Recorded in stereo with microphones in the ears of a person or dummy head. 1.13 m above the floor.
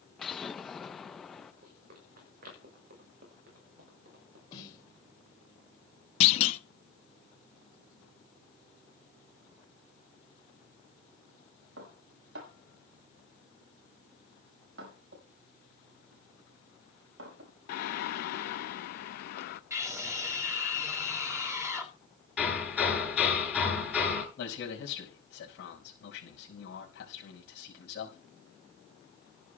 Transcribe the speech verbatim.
Let us hear the history, said Franz, motioning Signor Pastrini to seat himself.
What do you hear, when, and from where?
0.2 s an explosion: centre (ahead or behind), 0.6 m
1.6 s running footsteps: 60° right (ahead or behind), 6.5 m
4.5 s a snare drum: 40° left (ahead or behind), 3 m
6.2 s a clunk: 50° left (ahead or behind), 1.0 m
11.8 s dishes clattering: 75° right (ahead or behind), 4.5 m
17.7 s singing: 55° left (ahead or behind), 0.8 m
19.7 s a scream: 20° right (ahead or behind), 7 m
22.4 s hammering: 10° left (ahead or behind), 8.5 m
24.4 s a man speaking: 85° left, 4.5 m